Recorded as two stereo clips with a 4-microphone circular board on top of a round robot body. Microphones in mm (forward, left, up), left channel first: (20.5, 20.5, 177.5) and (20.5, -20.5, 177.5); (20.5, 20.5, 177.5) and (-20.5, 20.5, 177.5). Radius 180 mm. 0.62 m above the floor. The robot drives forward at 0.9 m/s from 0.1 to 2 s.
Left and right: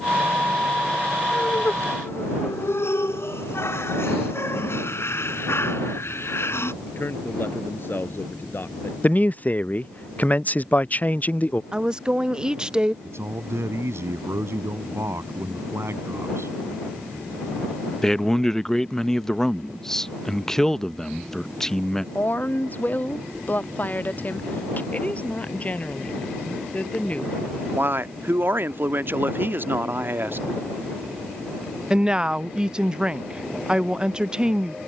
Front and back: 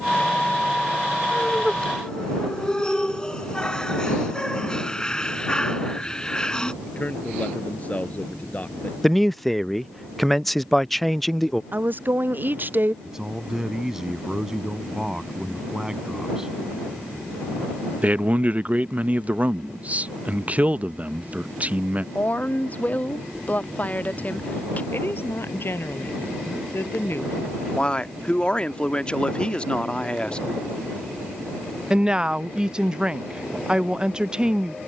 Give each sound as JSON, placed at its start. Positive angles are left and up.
{"t": 1.3, "sound": "laughter", "azimuth_deg": 70}
{"t": 6.8, "sound": "a man speaking", "azimuth_deg": 55}
{"t": 9.0, "sound": "a man speaking", "azimuth_deg": 85}
{"t": 11.7, "sound": "a woman speaking", "azimuth_deg": -155}
{"t": 13.1, "sound": "a man speaking", "azimuth_deg": -100}
{"t": 18.0, "sound": "a man speaking", "azimuth_deg": 160}
{"t": 22.1, "sound": "a woman speaking", "azimuth_deg": 50}
{"t": 24.9, "sound": "a woman speaking", "azimuth_deg": 30}
{"t": 27.7, "sound": "a man speaking", "azimuth_deg": -65}
{"t": 31.9, "sound": "a woman speaking", "azimuth_deg": -135}